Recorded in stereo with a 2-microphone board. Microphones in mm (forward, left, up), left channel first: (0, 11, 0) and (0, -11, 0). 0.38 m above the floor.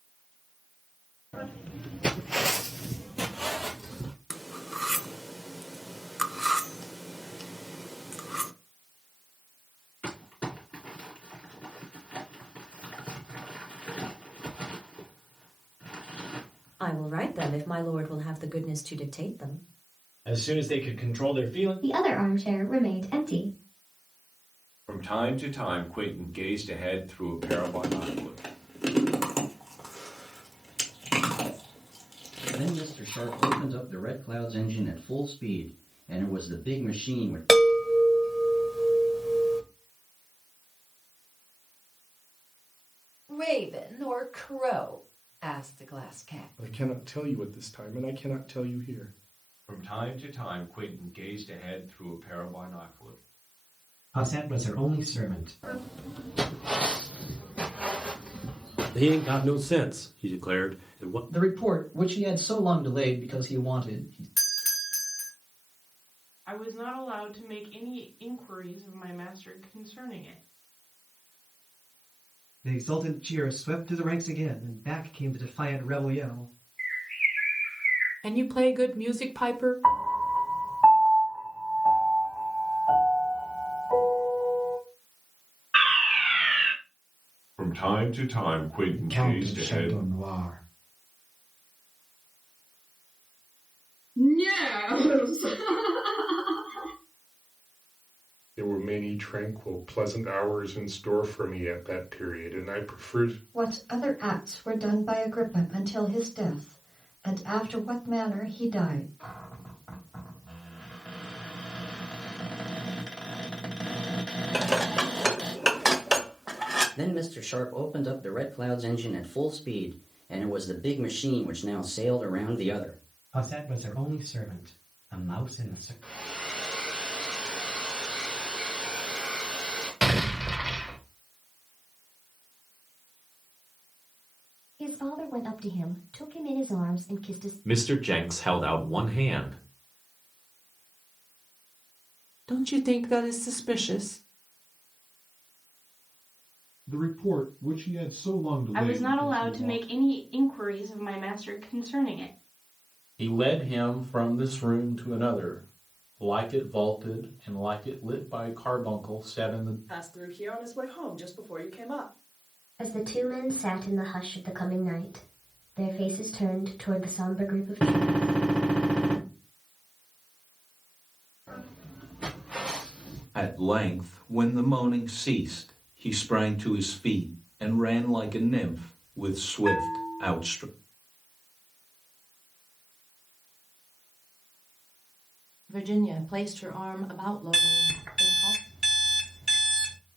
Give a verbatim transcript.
I will write them if my lord will have the goodness to dictate them. As soon as they could control their feelings. The other armchair remained empty. From time to time, Quentin gazed ahead through a pair of binoculars. Then Mister Sharp opened up the Red Cloud's engine at full speed, and it was the big machine with... Raven or crow? Asked the glass cat. I cannot tell you at this time, and I cannot tell you here. From time to time, Quentin gazed ahead through a pair of binoculars. Posette was her only servant. He ain't got no sense, he declared. And what the report, which he had so long delayed because he wanted... He... I was not allowed to make any inquiries of my master concerning it. The exultant cheers swept through the ranks again, and back came the defiant rebel yell. Can you play good music, Piper? From time to time, Quentin gazed ahead. Noir. Yes! There were many tranquil, pleasant hours in store for me at that period, and I preferred... What other acts were done by Agrippa until his death, and after what manner he died. Then Mister Sharp opened up the Red Cloud's engine at full speed, and it was the big machine which now sailed around the other. Posette was her only servant, a mouse in a circle. His father went up to him, took him in his arms, and kissed his... Mister Jenks held out one hand. Don't you think that is suspicious? The report, which he had so long delayed... I was not allowed to make any inquiries of my master concerning it. He led him from this room to another, like it vaulted, and like it lit by a carbuncle set in the... Passed through here on his way home just before you came up. As the two men sat in the hush of the coming night, their faces turned toward the somber group of people. At length, when the moaning ceased, he sprang to his feet and ran like a nymph with swift outstretched. Virginia placed her arm about Logan.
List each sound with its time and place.
1.3 s footsteps: 65° left (ahead or behind), 0.7 m; by 4.2 s 20° right (ahead or behind), 1.1 m
4.3 s cutlery clinking: 10° left (ahead or behind), 0.6 m
10.0 s crumpling: 80° left, 2.5 m
16.8 s a woman speaking: 15° right (ahead or behind), 1.2 m
20.2 s a man speaking: 50° left (ahead or behind), 1.7 m
21.8 s a woman speaking: 35° left (ahead or behind), 1.9 m
24.9 s a man speaking: 15° right (ahead or behind), 1.3 m
27.4 s chewing: 10° left (ahead or behind), 1.5 m
32.6 s a man speaking: 50° left (ahead or behind), 2.5 m
37.5 s a chime: 15° left (ahead or behind), 1.3 m
43.3 s a woman speaking: 25° left (ahead or behind), 1.5 m
46.6 s a man speaking: 10° left (ahead or behind), 0.9 m
49.7 s a man speaking: 55° left (ahead or behind), 1.9 m
54.1 s a man speaking: 60° left (ahead or behind), 3.5 m
55.6 s footsteps: 5° left (ahead or behind), 0.8 m; by 59.8 s 65° left (ahead or behind), 2.5 m
59.0 s a man speaking: 10° left (ahead or behind), 0.8 m
61.3 s a man speaking: 55° left (ahead or behind), 2 m
64.4 s a doorbell: 15° right (ahead or behind), 1.6 m
66.5 s a woman speaking: 65° left (ahead or behind), 3 m
72.6 s a man speaking: 50° left (ahead or behind), 2.5 m
76.8 s a bird: 30° left (ahead or behind), 1.7 m
78.2 s a woman speaking: 10° left (ahead or behind), 0.9 m
79.8 s a piano: 40° right (ahead or behind), 1.7 m
85.7 s a fire alarm: 30° left (ahead or behind), 2.5 m
87.6 s a man speaking: 60° left (ahead or behind), 2 m
89.0 s a man speaking: 50° left (ahead or behind), 1.7 m
94.2 s laughter: 60° left (ahead or behind), 3 m
98.6 s a man speaking: 35° right (ahead or behind), 1.4 m
103.5 s a woman speaking: 50° left (ahead or behind), 2 m
109.2 s a cupboard door: 50° left (ahead or behind), 2 m
114.5 s dishes clattering: 15° right (ahead or behind), 0.8 m
117.0 s a man speaking: 15° left (ahead or behind), 0.8 m
123.3 s a man speaking: 45° left (ahead or behind), 2.0 m
126.0 s a hair dryer: 65° left (ahead or behind), 2.5 m
130.0 s an explosion: 5° right (ahead or behind), 1.1 m
134.8 s a woman speaking: 55° left (ahead or behind), 2.5 m
137.7 s a man speaking: 5° left (ahead or behind), 0.9 m
142.5 s a woman speaking: 5° left (ahead or behind), 0.8 m
146.9 s a man speaking: 50° left (ahead or behind), 2.5 m
148.7 s a woman speaking: 60° left (ahead or behind), 3 m
153.2 s a man speaking: 30° left (ahead or behind), 1.9 m
159.9 s a woman speaking: 15° left (ahead or behind), 1.6 m
162.8 s a woman speaking: 60° left (ahead or behind), 2.5 m
167.8 s a gunshot: 60° left (ahead or behind), 2.5 m
171.5 s footsteps: 65° left (ahead or behind), 1.6 m; by 173.2 s 85° left, 2.5 m
173.3 s a man speaking: 30° right (ahead or behind), 1.2 m
179.7 s a bell: 5° left (ahead or behind), 1.3 m
185.7 s a woman speaking: 30° left (ahead or behind), 1.5 m
187.5 s an alarm clock: 40° right (ahead or behind), 1.2 m